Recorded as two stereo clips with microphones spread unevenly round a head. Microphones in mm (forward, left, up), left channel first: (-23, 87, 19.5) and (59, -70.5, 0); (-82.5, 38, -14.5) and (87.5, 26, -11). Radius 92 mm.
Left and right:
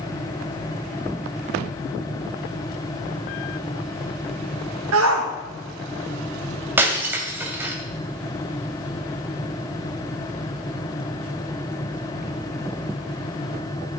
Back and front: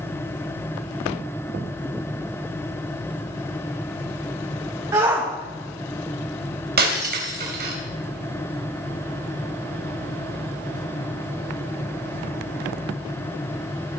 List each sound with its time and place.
4.9 s a shout: 80° right, 1.6 m
6.8 s breaking glass: 20° left, 2.5 m